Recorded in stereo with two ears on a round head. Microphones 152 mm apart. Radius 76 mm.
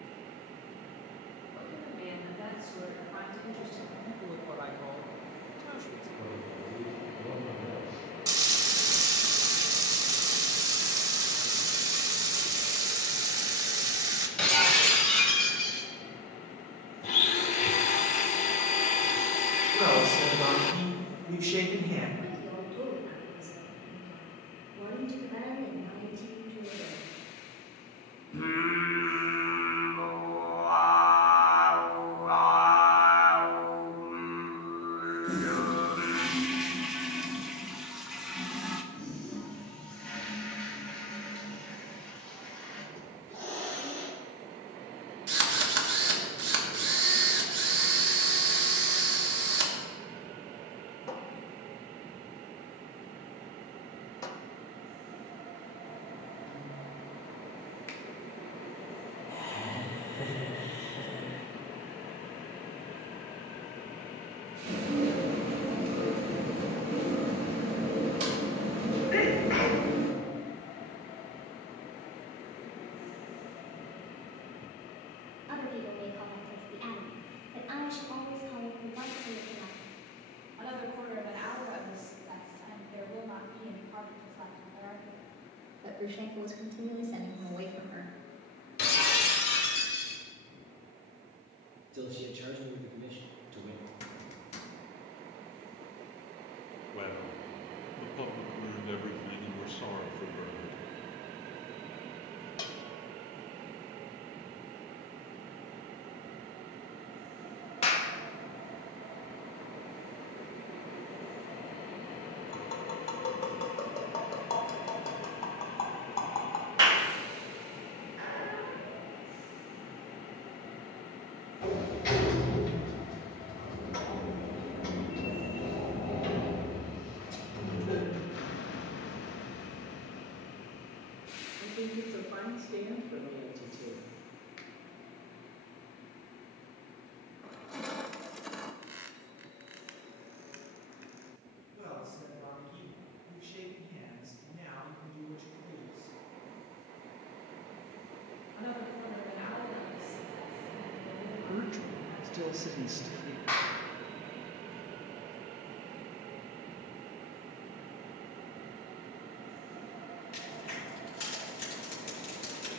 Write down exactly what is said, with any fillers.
And that's what I find interesting. People with what I call Toshi Right, I love my house. Well said, Rocky. We've shaken hands. Another quarter of an hour of this test, and there will not be any cartridges left in the reactor. But Grushenka was continually sending him away from her. Till she had charged me with the commission to win it. Well, the public learned everything and were sorry for Bird. I think it's a fine stand from the M T two. Well said, Rocky. We've shaken hands. Now you can do what you please. Another quarter of an hour of this test, and there will not Bertram, be any cartridges. Still sitting stiffly.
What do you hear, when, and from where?
1.5 s a woman speaking: 5° left (ahead or behind), 1.9 m; by 3.9 s 25° right (ahead or behind), 2.5 m
4.0 s a man speaking: 20° right (ahead or behind), 0.9 m
6.2 s a man speaking: 5° left (ahead or behind), 3.5 m
8.3 s frying: 20° right (ahead or behind), 0.7 m
14.4 s breaking glass: 5° left (ahead or behind), 1.9 m
17.0 s a blender: 40° left (ahead or behind), 0.6 m
19.7 s a man speaking: 20° right (ahead or behind), 2.5 m
22.2 s a woman speaking: 25° right (ahead or behind), 4 m
28.3 s singing: 20° left (ahead or behind), 1.3 m
35.2 s a toilet flushing: 5° right (ahead or behind), 0.8 m
38.9 s a toilet flushing: 5° left (ahead or behind), 1.5 m
43.0 s a hiss: 10° left (ahead or behind), 4 m
45.3 s a drill: 65° right (ahead or behind), 1.3 m
51.1 s a cupboard door: 20° left (ahead or behind), 0.6 m
56.5 s a piano: 25° left (ahead or behind), 1.5 m
57.9 s a finger snap: 15° left (ahead or behind), 1.3 m
59.3 s laughter: 15° left (ahead or behind), 2.5 m
64.7 s dishes clattering: 35° right (ahead or behind), 3 m
69.1 s a sneeze: 65° left (ahead or behind), 2 m
75.5 s a woman speaking: 20° right (ahead or behind), 2 m
80.6 s a woman speaking: 25° right (ahead or behind), 2.5 m
85.8 s a woman speaking: 30° right (ahead or behind), 1.8 m
88.8 s breaking glass: 55° left (ahead or behind), 1.7 m
91.9 s a man speaking: 75° right (ahead or behind), 1.5 m
93.9 s a zipper: 40° left (ahead or behind), 1.3 m
96.9 s a man speaking: 30° left (ahead or behind), 0.9 m
102.6 s a bell: 25° left (ahead or behind), 0.8 m
107.8 s a clap: 35° left (ahead or behind), 0.9 m
112.5 s tapping: 35° left (ahead or behind), 1.4 m
116.8 s a clap: 25° right (ahead or behind), 1.2 m
118.2 s a squeak: 90° right, 1.8 m
121.6 s a sliding door: 55° left (ahead or behind), 4.5 m
128.1 s an explosion: 65° left (ahead or behind), 0.6 m
131.6 s a woman speaking: 70° right (ahead or behind), 1.5 m
134.6 s a finger snap: 60° left (ahead or behind), 1.4 m
137.4 s crushing: centre (ahead or behind), 0.6 m
138.8 s a squeak: 15° right (ahead or behind), 0.5 m
141.7 s a man speaking: 40° right (ahead or behind), 4.5 m
148.6 s a woman speaking: 50° left (ahead or behind), 2.5 m
151.5 s a woman speaking: 40° right (ahead or behind), 0.8 m
153.5 s a clap: 10° left (ahead or behind), 2.0 m
160.3 s a crack: 50° left (ahead or behind), 4 m